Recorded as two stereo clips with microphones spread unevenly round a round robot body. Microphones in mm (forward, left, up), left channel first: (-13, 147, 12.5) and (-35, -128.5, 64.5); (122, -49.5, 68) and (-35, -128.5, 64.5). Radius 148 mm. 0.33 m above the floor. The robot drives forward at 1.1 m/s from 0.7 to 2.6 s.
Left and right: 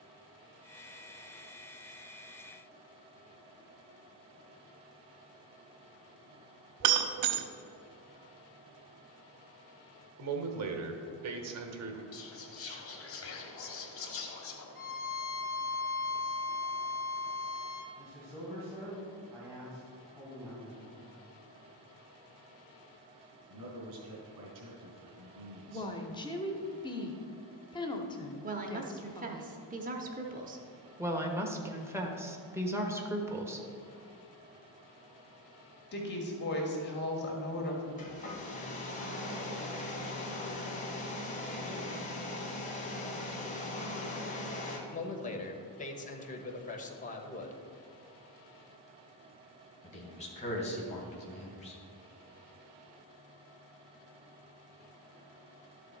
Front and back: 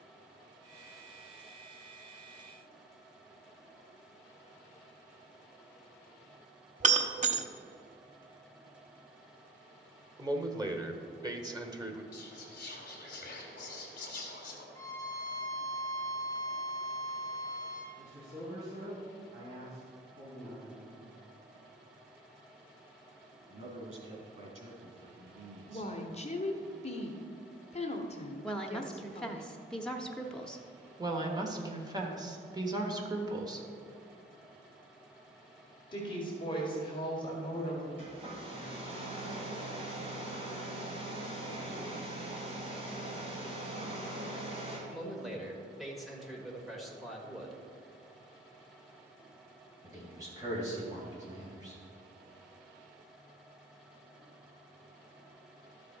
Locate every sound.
6.8 s breaking glass: 105° right, 0.9 m
10.2 s a man speaking: 95° right, 1.3 m
12.1 s whispering: 65° left, 2.0 m
14.8 s a violin: 100° left, 1.4 m
18.0 s a man speaking: straight behind, 3.5 m
23.5 s a man speaking: 110° right, 4 m
25.7 s a woman speaking: 40° left, 1.1 m
28.4 s a woman speaking: 55° right, 0.8 m
31.0 s a woman speaking: 175° left, 1.3 m
35.9 s a woman speaking: 85° left, 1.7 m
38.0 s a hair dryer: 145° left, 1.6 m
44.9 s a man speaking: 120° left, 1.2 m
49.8 s a man speaking: 140° left, 2.5 m